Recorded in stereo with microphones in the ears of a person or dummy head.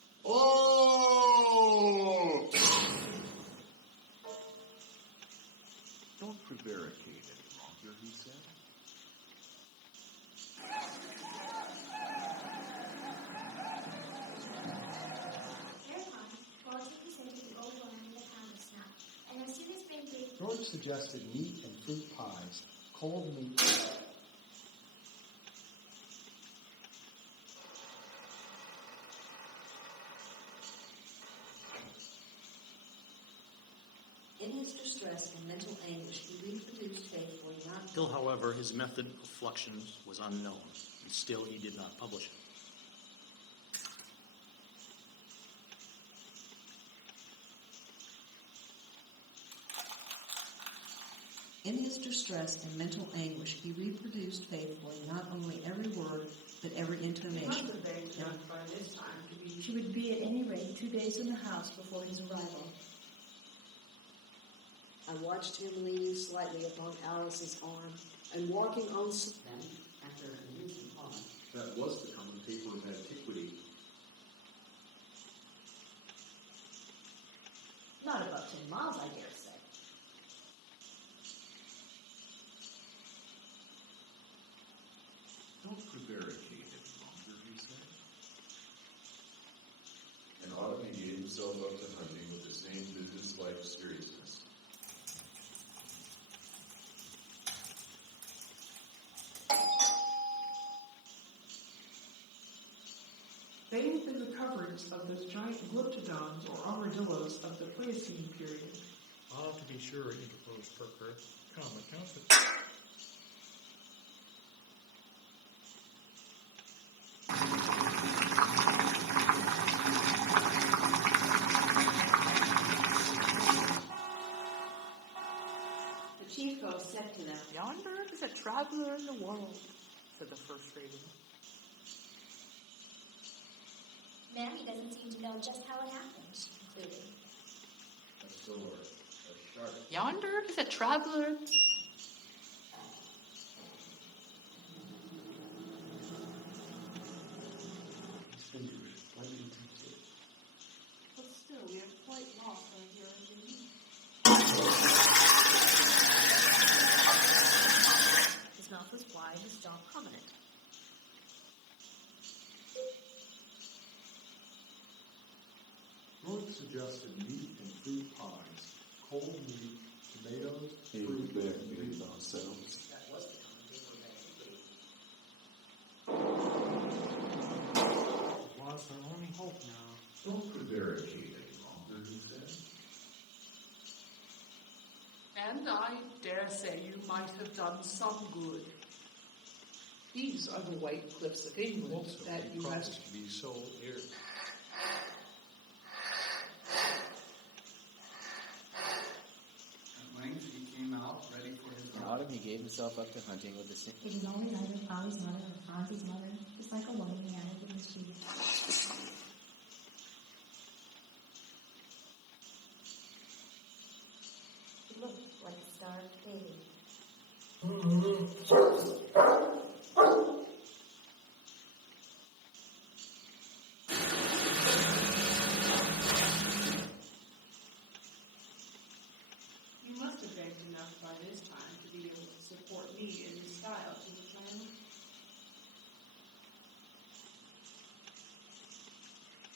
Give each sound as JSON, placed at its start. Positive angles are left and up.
{"t": 0.2, "sound": "a shout", "side_deg": -60, "distance_m": 1.9}
{"t": 2.5, "sound": "an explosion", "side_deg": -60, "distance_m": 1.9}
{"t": 4.2, "sound": "a piano", "side_deg": -50, "distance_m": 3.0}
{"t": 6.2, "sound": "a man speaking", "side_deg": -15, "distance_m": 0.7}
{"t": 10.6, "sound": "a bird", "side_deg": -10, "distance_m": 2.5}
{"t": 15.8, "sound": "a woman speaking", "side_deg": -70, "distance_m": 5.5}
{"t": 20.4, "sound": "a man speaking", "side_deg": 25, "distance_m": 1.0}
{"t": 23.6, "sound": "a gunshot", "side_deg": -85, "distance_m": 5.5}
{"t": 27.6, "sound": "a squeak", "side_deg": -75, "distance_m": 3.5}
{"t": 34.4, "sound": "a woman speaking", "side_deg": -75, "distance_m": 4.0}
{"t": 37.9, "sound": "a man speaking", "side_deg": 65, "distance_m": 0.5}
{"t": 43.7, "sound": "a splash", "side_deg": -50, "distance_m": 2.5}
{"t": 49.5, "sound": "crushing", "side_deg": -30, "distance_m": 1.3}
{"t": 51.6, "sound": "a woman speaking", "side_deg": -35, "distance_m": 1.8}
{"t": 57.3, "sound": "a woman speaking", "side_deg": -80, "distance_m": 5.0}
{"t": 59.6, "sound": "a woman speaking", "side_deg": -90, "distance_m": 3.0}
{"t": 65.1, "sound": "a woman speaking", "side_deg": 40, "distance_m": 0.9}
{"t": 69.4, "sound": "a man speaking", "side_deg": -65, "distance_m": 3.0}
{"t": 71.5, "sound": "a man speaking", "side_deg": -60, "distance_m": 1.3}
{"t": 78.0, "sound": "a woman speaking", "side_deg": -90, "distance_m": 1.2}
{"t": 85.6, "sound": "a man speaking", "side_deg": -75, "distance_m": 1.6}
{"t": 90.4, "sound": "a man speaking", "side_deg": -85, "distance_m": 4.0}
{"t": 94.7, "sound": "typing on a keyboard", "side_deg": -65, "distance_m": 3.5}
{"t": 99.5, "sound": "a doorbell", "side_deg": -35, "distance_m": 1.6}
{"t": 103.7, "sound": "a woman speaking", "side_deg": -70, "distance_m": 1.7}
{"t": 109.3, "sound": "a man speaking", "side_deg": 60, "distance_m": 0.6}
{"t": 112.3, "sound": "a clap", "side_deg": -70, "distance_m": 1.7}
{"t": 117.3, "sound": "boiling", "side_deg": -55, "distance_m": 0.6}
{"t": 123.9, "sound": "a buzzer", "side_deg": -60, "distance_m": 2.5}
{"t": 126.2, "sound": "a woman speaking", "side_deg": -50, "distance_m": 3.0}
{"t": 127.5, "sound": "a woman speaking", "side_deg": -15, "distance_m": 0.7}
{"t": 134.3, "sound": "a woman speaking", "side_deg": -60, "distance_m": 2.5}
{"t": 138.2, "sound": "a man speaking", "side_deg": -75, "distance_m": 2.5}
{"t": 139.9, "sound": "a woman speaking", "side_deg": 0, "distance_m": 0.7}
{"t": 141.5, "sound": "a sliding door", "side_deg": -65, "distance_m": 2.5}
{"t": 148.3, "sound": "a man speaking", "side_deg": -30, "distance_m": 1.5}
{"t": 151.2, "sound": "a woman speaking", "side_deg": -80, "distance_m": 4.0}
{"t": 154.2, "sound": "a toilet flushing", "side_deg": 60, "distance_m": 1.0}
{"t": 158.6, "sound": "a woman speaking", "side_deg": -65, "distance_m": 0.9}
{"t": 162.8, "sound": "a cowbell", "side_deg": -65, "distance_m": 2.0}
{"t": 166.2, "sound": "a man speaking", "side_deg": 0, "distance_m": 1.8}
{"t": 170.9, "sound": "a man speaking", "side_deg": -25, "distance_m": 0.9}
{"t": 172.9, "sound": "a man speaking", "side_deg": -70, "distance_m": 4.5}
{"t": 176.1, "sound": "a gunshot", "side_deg": -85, "distance_m": 3.0}
{"t": 178.4, "sound": "a man speaking", "side_deg": 10, "distance_m": 0.8}
{"t": 180.2, "sound": "a man speaking", "side_deg": -80, "distance_m": 4.5}
{"t": 185.3, "sound": "a woman speaking", "side_deg": 55, "distance_m": 1.1}
{"t": 190.1, "sound": "a woman speaking", "side_deg": -45, "distance_m": 2.0}
{"t": 191.9, "sound": "a man speaking", "side_deg": 0, "distance_m": 1.1}
{"t": 194.1, "sound": "breathing", "side_deg": -70, "distance_m": 1.4}
{"t": 199.9, "sound": "a man speaking", "side_deg": -65, "distance_m": 4.0}
{"t": 201.9, "sound": "a man speaking", "side_deg": -25, "distance_m": 0.6}
{"t": 204.0, "sound": "a woman speaking", "side_deg": -85, "distance_m": 1.5}
{"t": 208.2, "sound": "a sneeze", "side_deg": 20, "distance_m": 0.8}
{"t": 214.9, "sound": "a woman speaking", "side_deg": -20, "distance_m": 3.0}
{"t": 217.6, "sound": "a dog barking", "side_deg": -35, "distance_m": 2.5}
{"t": 223.9, "sound": "breathing", "side_deg": -65, "distance_m": 3.0}
{"t": 229.8, "sound": "a woman speaking", "side_deg": -60, "distance_m": 5.0}